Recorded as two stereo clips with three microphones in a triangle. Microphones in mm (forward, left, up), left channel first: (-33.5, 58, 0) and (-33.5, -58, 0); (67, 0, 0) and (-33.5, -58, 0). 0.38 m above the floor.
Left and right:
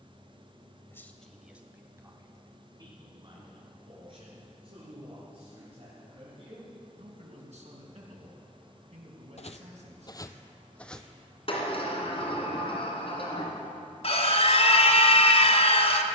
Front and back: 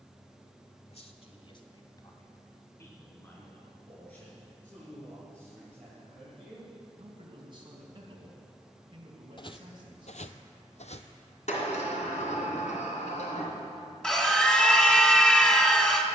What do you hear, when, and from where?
0.9 s a man speaking: 25° left, 1.3 m; by 6.7 s 50° right, 8 m
7.0 s a man speaking: 105° right, 3.5 m
9.4 s footsteps: 75° left, 0.8 m; by 11.1 s straight ahead, 1.1 m
11.5 s a sliding door: 50° left, 3 m
14.0 s a scream: 115° left, 2 m